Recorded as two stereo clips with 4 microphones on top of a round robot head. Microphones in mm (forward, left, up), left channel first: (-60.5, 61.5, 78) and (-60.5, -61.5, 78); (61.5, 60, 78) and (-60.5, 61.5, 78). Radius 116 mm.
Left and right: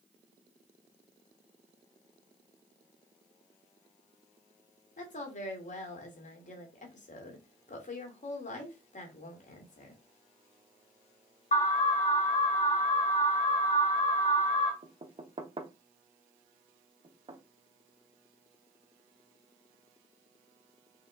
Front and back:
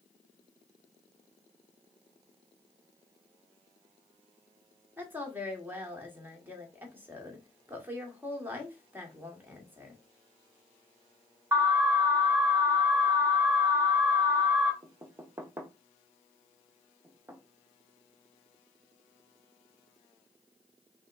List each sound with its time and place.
5.0 s a woman speaking: 105° left, 1.8 m
11.5 s an alarm: 105° left, 2.5 m
14.8 s knocking: 115° right, 0.9 m